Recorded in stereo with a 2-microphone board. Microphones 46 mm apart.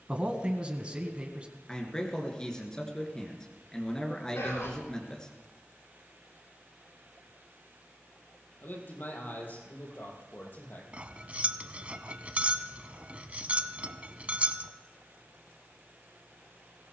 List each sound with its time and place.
0.1 s a man speaking: 25° right (ahead or behind), 1.9 m
1.7 s a man speaking: 15° left (ahead or behind), 3 m
4.3 s whispering: 80° left, 8.5 m
8.6 s a man speaking: 45° left (ahead or behind), 4.5 m
10.9 s cutlery clinking: 30° right (ahead or behind), 0.8 m